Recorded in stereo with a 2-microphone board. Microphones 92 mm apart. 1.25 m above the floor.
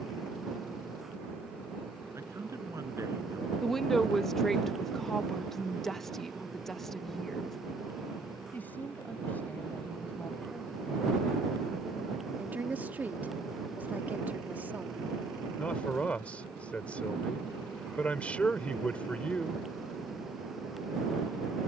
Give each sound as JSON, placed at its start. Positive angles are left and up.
{"t": 2.1, "sound": "a man speaking", "side_deg": -35}
{"t": 3.6, "sound": "a woman speaking", "side_deg": 5}
{"t": 8.5, "sound": "a woman speaking", "side_deg": 20}
{"t": 12.4, "sound": "a woman speaking", "side_deg": -20}
{"t": 15.6, "sound": "a man speaking", "side_deg": 15}